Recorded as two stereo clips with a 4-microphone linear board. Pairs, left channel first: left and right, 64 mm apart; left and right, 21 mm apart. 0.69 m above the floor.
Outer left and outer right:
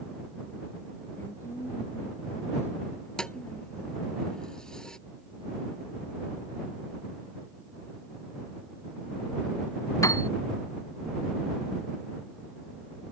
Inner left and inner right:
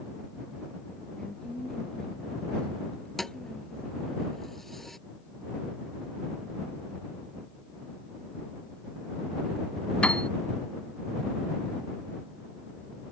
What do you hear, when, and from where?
1.2 s a woman speaking: 45° left (ahead or behind)
3.2 s a thud: 10° left (ahead or behind)
10.0 s a piano: 60° left (ahead or behind)